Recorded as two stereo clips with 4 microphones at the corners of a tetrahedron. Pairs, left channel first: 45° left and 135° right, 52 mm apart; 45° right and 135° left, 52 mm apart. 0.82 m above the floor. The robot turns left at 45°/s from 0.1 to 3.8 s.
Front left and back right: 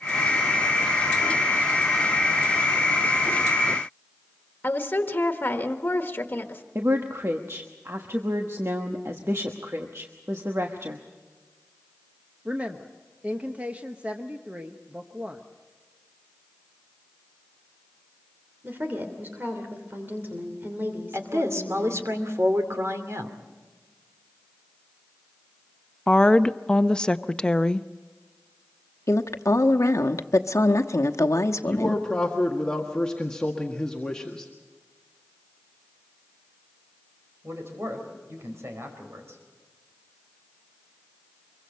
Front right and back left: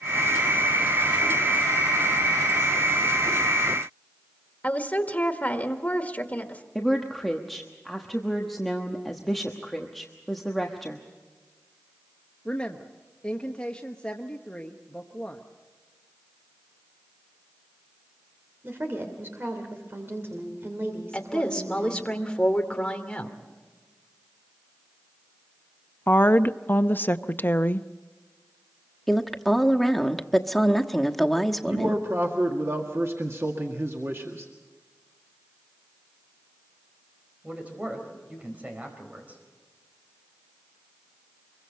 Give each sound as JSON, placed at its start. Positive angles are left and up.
{"t": 4.6, "sound": "a woman speaking", "azimuth_deg": 5, "distance_m": 1.4}
{"t": 6.8, "sound": "a woman speaking", "azimuth_deg": -135, "distance_m": 1.3}
{"t": 12.4, "sound": "a woman speaking", "azimuth_deg": -100, "distance_m": 1.0}
{"t": 18.6, "sound": "a woman speaking", "azimuth_deg": 175, "distance_m": 2.5}
{"t": 21.1, "sound": "a woman speaking", "azimuth_deg": -115, "distance_m": 2.5}
{"t": 26.1, "sound": "a woman speaking", "azimuth_deg": -25, "distance_m": 0.7}
{"t": 29.1, "sound": "a woman speaking", "azimuth_deg": 40, "distance_m": 1.1}
{"t": 31.7, "sound": "a man speaking", "azimuth_deg": 120, "distance_m": 1.7}
{"t": 37.4, "sound": "a man speaking", "azimuth_deg": -165, "distance_m": 4.5}